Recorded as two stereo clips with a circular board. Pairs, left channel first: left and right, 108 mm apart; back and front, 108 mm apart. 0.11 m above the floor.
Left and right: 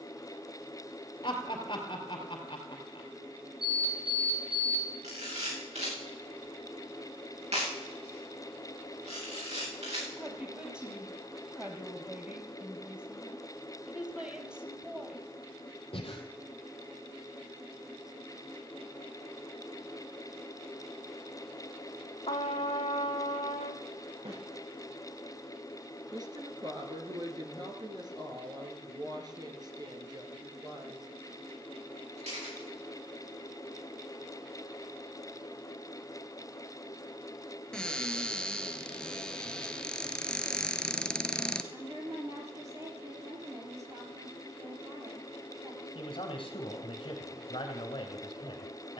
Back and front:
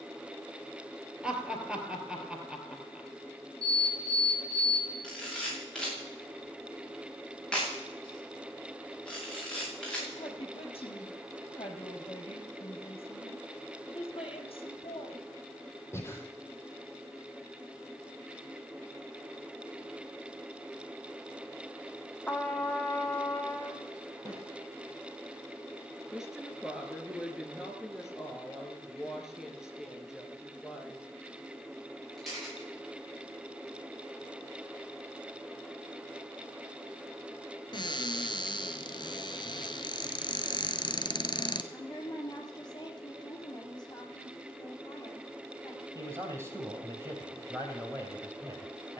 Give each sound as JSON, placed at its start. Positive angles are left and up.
{"t": 1.2, "sound": "laughter", "azimuth_deg": 80, "distance_m": 2.5}
{"t": 3.6, "sound": "an alarm", "azimuth_deg": -60, "distance_m": 8.5}
{"t": 5.0, "sound": "a camera shutter", "azimuth_deg": -100, "distance_m": 6.5}
{"t": 10.2, "sound": "a woman speaking", "azimuth_deg": -170, "distance_m": 2.5}
{"t": 15.9, "sound": "breathing", "azimuth_deg": 115, "distance_m": 1.7}
{"t": 22.3, "sound": "a trumpet", "azimuth_deg": 105, "distance_m": 2.0}
{"t": 24.2, "sound": "a snare drum", "azimuth_deg": -75, "distance_m": 7.5}
{"t": 26.1, "sound": "a woman speaking", "azimuth_deg": -85, "distance_m": 1.9}
{"t": 32.2, "sound": "a camera shutter", "azimuth_deg": -90, "distance_m": 10.0}
{"t": 37.7, "sound": "a cupboard door", "azimuth_deg": 170, "distance_m": 0.8}
{"t": 41.7, "sound": "a woman speaking", "azimuth_deg": -140, "distance_m": 3.0}
{"t": 46.0, "sound": "a man speaking", "azimuth_deg": 60, "distance_m": 2.5}